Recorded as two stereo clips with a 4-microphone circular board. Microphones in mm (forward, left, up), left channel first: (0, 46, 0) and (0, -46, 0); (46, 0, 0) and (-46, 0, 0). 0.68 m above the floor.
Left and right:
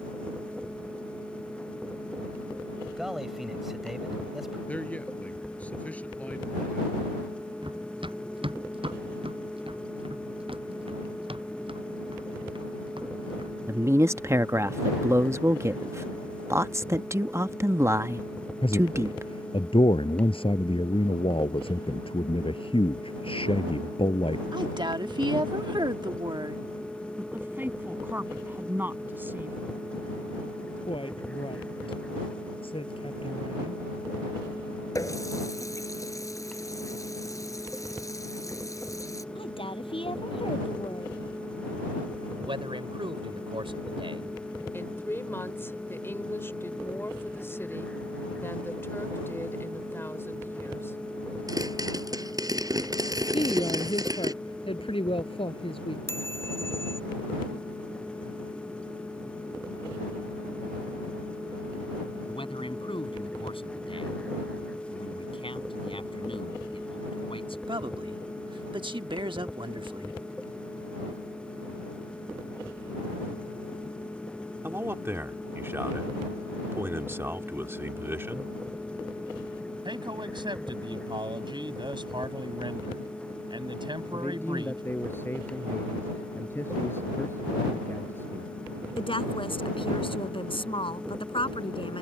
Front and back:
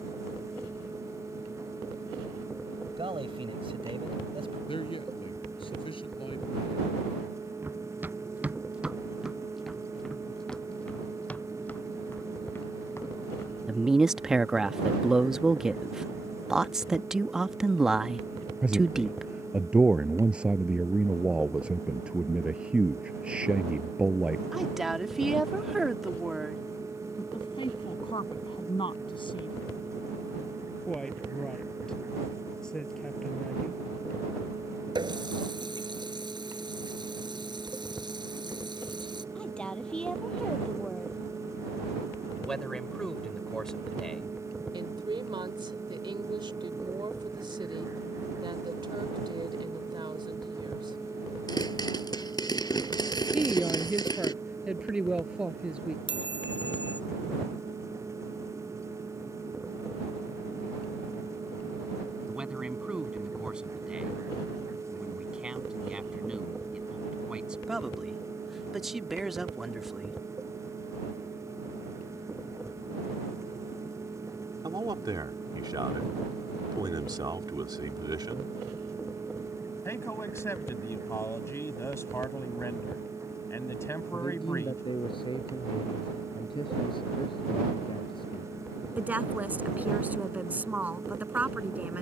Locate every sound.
3.0 s a man speaking: 175° right
4.7 s a man speaking: 15° left
7.6 s running footsteps: 115° right; by 13.6 s 60° right
13.7 s a woman speaking: 105° right
18.6 s a man speaking: 100° left
24.5 s a woman speaking: 95° right
27.2 s a woman speaking: 20° right
30.9 s a woman speaking: 80° left
35.0 s a running tap: 145° left
39.4 s a woman speaking: 80° left
42.4 s a man speaking: 85° right
44.7 s a woman speaking: 155° left
51.5 s a pop: 45° right
53.3 s a woman speaking: 100° left
56.1 s a chime: 30° left
62.3 s a man speaking: 100° left
67.7 s a man speaking: 95° right
74.6 s a man speaking: 150° right
79.8 s a man speaking: 60° right
84.1 s a man speaking: 25° left
89.0 s a woman speaking: 105° left